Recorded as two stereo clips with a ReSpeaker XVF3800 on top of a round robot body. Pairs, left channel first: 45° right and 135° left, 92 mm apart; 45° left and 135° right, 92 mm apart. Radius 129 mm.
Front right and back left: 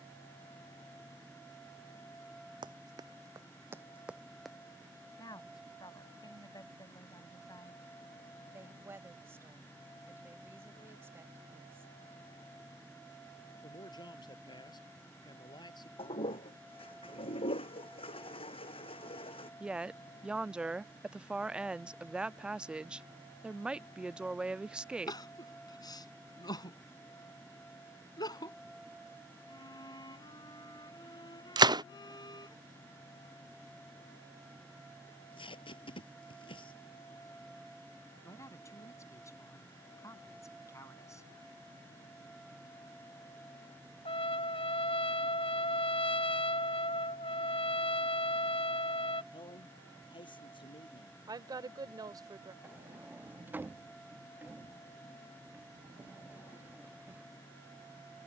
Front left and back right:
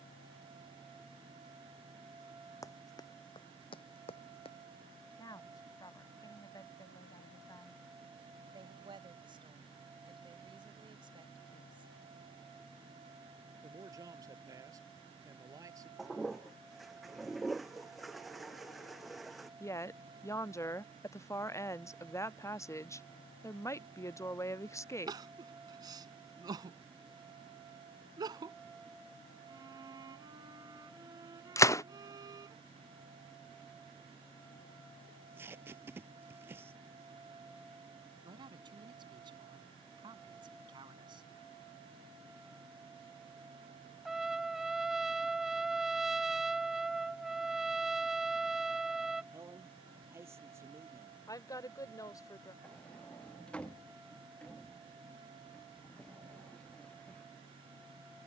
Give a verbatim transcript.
Now to cover, getting the beds they laid out of his eye. They had weathered the storm, as they reasonably expected peace. For more joms had passed, and the lights had... Yet, yonder, at the far end of that passage, there might be a doorway of escape. No. No. Right out of two minutes speech about confidence and cowardice. Helen hastened to meet him. I've got a good nose for dr-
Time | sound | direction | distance
2.6 | running footsteps | 100° left | ?
5.2 | a woman speaking | straight ahead | ?
8.5 | a woman speaking | 160° right | ?
13.6 | a man speaking | 85° right | ?
16.0 | a toilet flushing | 45° right | ?
19.6 | a woman speaking | 65° left | ?
25.1 | crying | 90° right | ?
29.5 | a violin | 85° right | ?
31.6 | a gunshot | 100° left | ?
35.1 | tape being pulled | 70° right | ?
38.2 | a man speaking | 100° right | ?
44.0 | a trumpet | 50° right | ?
49.3 | a man speaking | 70° right | ?
51.3 | a woman speaking | 95° left | ?
52.6 | a sliding door | 105° left | ?